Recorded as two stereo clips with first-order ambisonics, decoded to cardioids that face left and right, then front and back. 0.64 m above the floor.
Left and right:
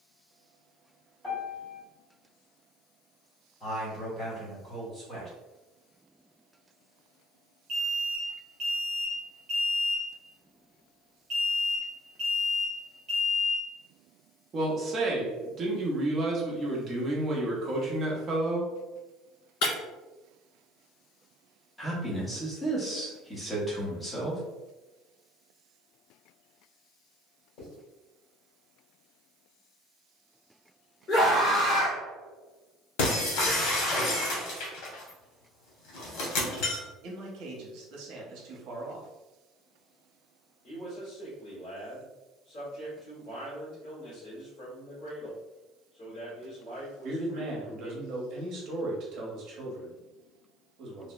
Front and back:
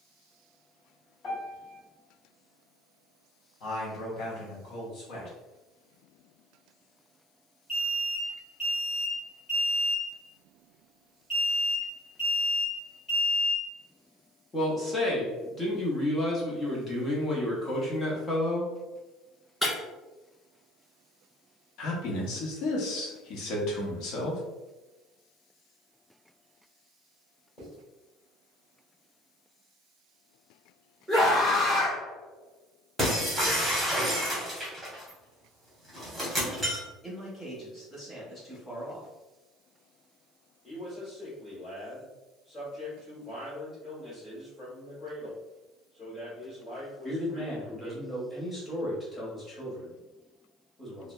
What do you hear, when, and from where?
1.2 s a piano: 30° left, 1.7 m
3.6 s a man speaking: 15° left, 1.5 m
7.7 s an alarm: 95° right, 1.2 m
14.5 s a man speaking: 55° right, 0.7 m
19.6 s breaking glass: 80° left, 2.0 m
21.8 s a man speaking: 15° left, 0.9 m
27.6 s writing: 65° left, 1.8 m
31.1 s a scream: 70° left, 1.4 m
33.0 s breaking glass: 90° left, 1.1 m
37.0 s a man speaking: 75° right, 0.9 m
40.6 s a man speaking: 55° left, 1.7 m
47.0 s a man speaking: 75° right, 1.0 m